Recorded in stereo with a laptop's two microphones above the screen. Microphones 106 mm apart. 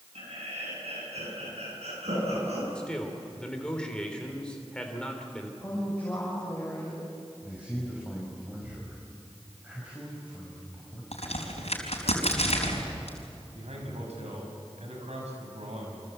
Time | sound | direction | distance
0.1 | laughter | 75° right (ahead or behind) | 8.5 m
2.8 | a man speaking | 10° left (ahead or behind) | 3 m
5.6 | a woman speaking | 15° left (ahead or behind) | 6 m
7.4 | a man speaking | 15° right (ahead or behind) | 6 m
11.1 | a crack | 80° left | 4 m
13.6 | a man speaking | 85° right | 6.5 m